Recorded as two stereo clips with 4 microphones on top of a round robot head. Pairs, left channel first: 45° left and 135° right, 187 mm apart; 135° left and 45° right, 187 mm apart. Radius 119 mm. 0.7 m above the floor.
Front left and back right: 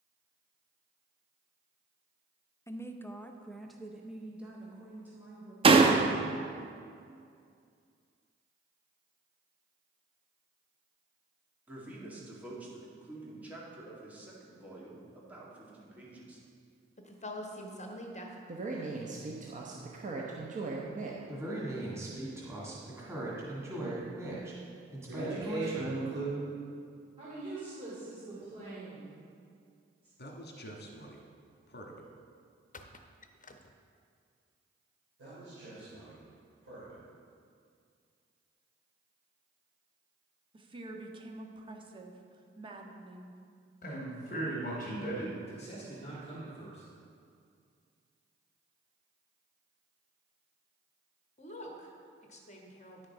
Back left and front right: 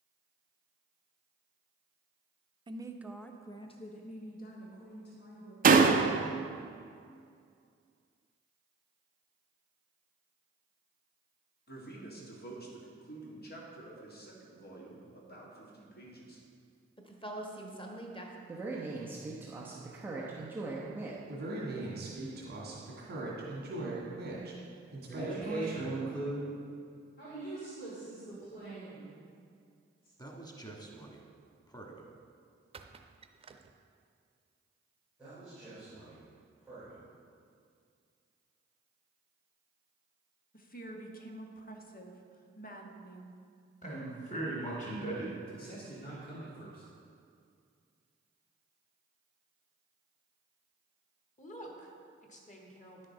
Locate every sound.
2.7 s a woman speaking: 15° right, 0.7 m; by 5.5 s 145° left, 1.6 m
5.6 s a door slam: 80° right, 0.8 m
11.7 s a man speaking: 145° left, 2 m
17.0 s a woman speaking: 80° left, 1.3 m
18.5 s a man speaking: 120° right, 1.0 m
21.3 s a man speaking: 60° right, 1.8 m
25.1 s a man speaking: 140° right, 2.5 m
27.2 s a woman speaking: 170° left, 2.5 m
30.2 s a man speaking: 65° left, 1.3 m
32.7 s a squeak: 10° left, 0.6 m
35.2 s a man speaking: 130° right, 3.5 m
40.5 s a woman speaking: 165° left, 1.1 m
43.8 s a man speaking: 85° left, 2 m
45.5 s a man speaking: 100° left, 1.7 m
51.4 s a woman speaking: 90° left, 1.4 m